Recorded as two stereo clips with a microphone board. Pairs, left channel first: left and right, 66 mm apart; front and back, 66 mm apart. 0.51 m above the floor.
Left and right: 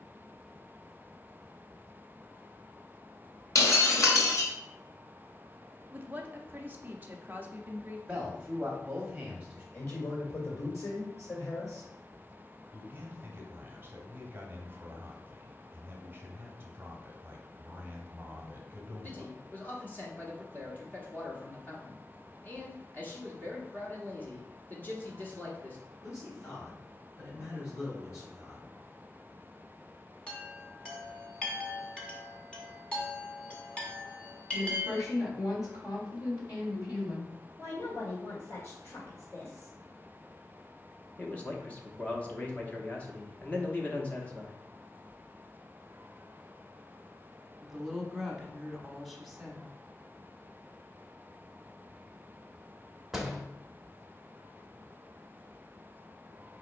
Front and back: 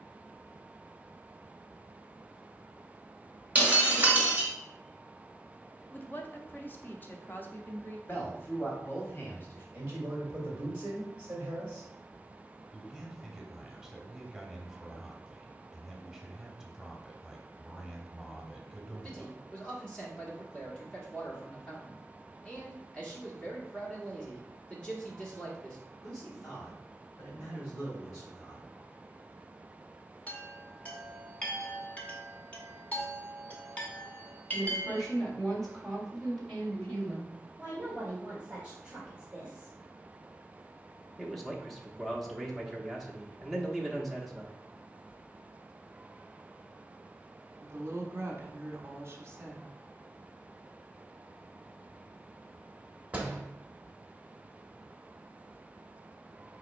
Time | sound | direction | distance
3.5 | breaking glass | 115° left | 1.3 m
5.9 | a woman speaking | 40° right | 0.8 m
8.1 | a man speaking | 20° right | 1.0 m
9.7 | a man speaking | 120° left | 2.0 m
12.7 | a man speaking | 105° right | 1.0 m
19.0 | a man speaking | 60° left | 1.3 m
26.0 | a man speaking | 50° left | 2.5 m
30.3 | a chime | 35° left | 1.2 m
34.5 | a woman speaking | 80° left | 2 m
37.6 | a woman speaking | 110° left | 1.8 m
41.2 | a man speaking | 90° left | 0.8 m
47.6 | a woman speaking | straight behind | 0.9 m
53.1 | a door slam | 170° right | 0.8 m